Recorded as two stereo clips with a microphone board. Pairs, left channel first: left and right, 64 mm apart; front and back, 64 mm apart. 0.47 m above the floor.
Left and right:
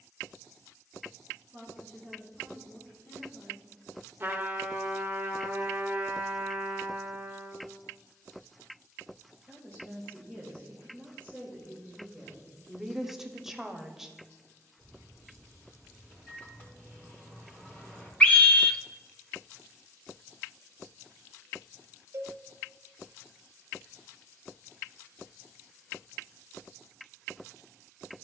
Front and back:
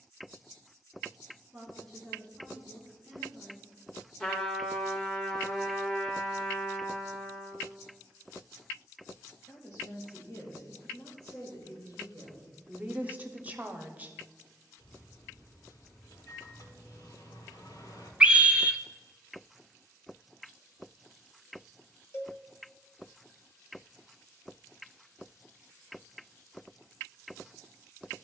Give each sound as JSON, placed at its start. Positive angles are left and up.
{"t": 1.5, "sound": "a woman speaking", "azimuth_deg": 75, "distance_m": 1.9}
{"t": 4.2, "sound": "a trumpet", "azimuth_deg": -70, "distance_m": 1.0}
{"t": 9.5, "sound": "a woman speaking", "azimuth_deg": 30, "distance_m": 2.0}
{"t": 12.7, "sound": "a woman speaking", "azimuth_deg": -160, "distance_m": 0.8}
{"t": 14.8, "sound": "a microwave", "azimuth_deg": 25, "distance_m": 2.5}
{"t": 18.2, "sound": "a scream", "azimuth_deg": 130, "distance_m": 0.7}
{"t": 22.1, "sound": "a cowbell", "azimuth_deg": -40, "distance_m": 1.0}